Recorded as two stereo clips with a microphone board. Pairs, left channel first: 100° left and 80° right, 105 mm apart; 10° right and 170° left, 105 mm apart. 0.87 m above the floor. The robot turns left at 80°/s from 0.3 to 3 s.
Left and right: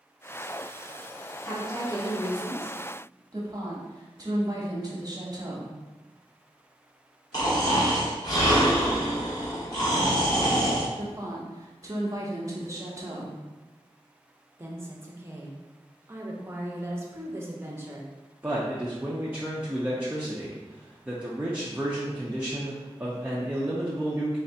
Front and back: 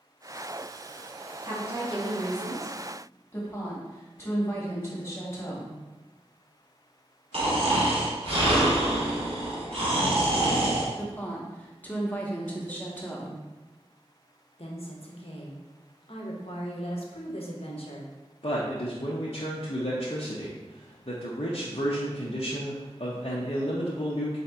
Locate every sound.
1.4 s a woman speaking: 170° left, 1.4 m; by 2.8 s 70° left, 1.4 m
3.3 s a woman speaking: 60° right, 1.1 m
7.3 s snoring: 145° left, 1.1 m
11.0 s a woman speaking: 70° right, 0.8 m
14.6 s a woman speaking: 15° right, 0.7 m
18.4 s a man speaking: 5° right, 0.6 m